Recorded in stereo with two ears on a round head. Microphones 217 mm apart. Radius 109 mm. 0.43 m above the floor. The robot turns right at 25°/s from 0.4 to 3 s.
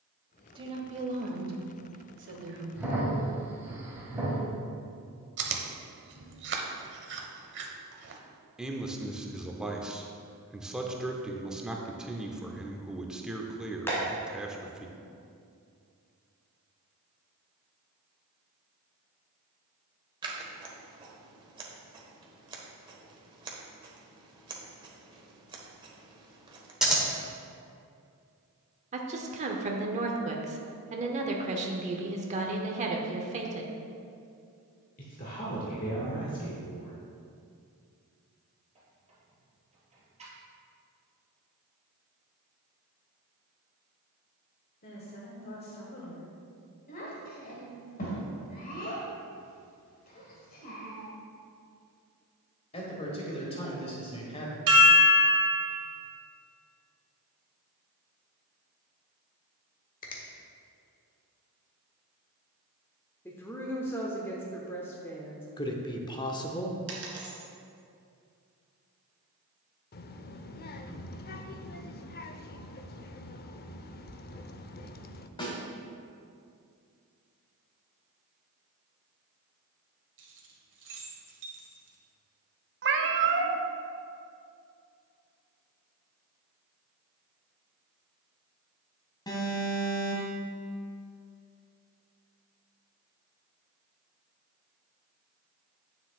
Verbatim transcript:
Do not be alarmed, said the hermit. Aimlessness is a vice, and such drifting must not continue for him who would steer clear of catastrophe. I've just come from the Northwicks, and another crushing baby has got in ahead of your phaeton. It's the holiday they are asking for. 네, seven thoughts to learn. Nothing. At the particular time, this is not happening. They threw themselves against their breastbands. Could it be possible? No, Happy put his parachute switch turned on.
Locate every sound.
0.6 s a woman speaking: 155° right, 1.4 m; by 2.7 s 105° right, 1.4 m
2.8 s a crack: 5° right (ahead or behind), 2.5 m; by 4.4 s 10° right (ahead or behind), 2.5 m
5.4 s chewing: 50° right (ahead or behind), 0.9 m
8.6 s a man speaking: 5° right (ahead or behind), 0.7 m
13.9 s tapping: 10° left (ahead or behind), 2.5 m
20.2 s scissors: 20° right (ahead or behind), 1.2 m
26.8 s scissors: centre (ahead or behind), 1.4 m
28.9 s a woman speaking: 30° right (ahead or behind), 1.0 m
35.0 s a woman speaking: 35° left (ahead or behind), 1.5 m
38.8 s a squeak: 30° right (ahead or behind), 2.5 m
44.8 s a woman speaking: 40° left (ahead or behind), 1.7 m
46.9 s a child speaking: 40° left (ahead or behind), 1.6 m
52.7 s a man speaking: 25° left (ahead or behind), 1.9 m
54.7 s a chime: 60° right (ahead or behind), 2.5 m
60.0 s a finger snap: 35° left (ahead or behind), 1.3 m
63.2 s a woman speaking: 10° left (ahead or behind), 0.9 m
65.6 s a man speaking: 20° left (ahead or behind), 0.7 m
66.9 s a dropped coin: 50° right (ahead or behind), 2.5 m
69.9 s a child speaking: 40° left (ahead or behind), 0.5 m
75.4 s a snare drum: 20° left (ahead or behind), 1.8 m
80.2 s keys jangling: 50° right (ahead or behind), 1.7 m
82.8 s a cat meowing: 50° right (ahead or behind), 0.7 m
89.3 s an alarm: 15° left (ahead or behind), 1.8 m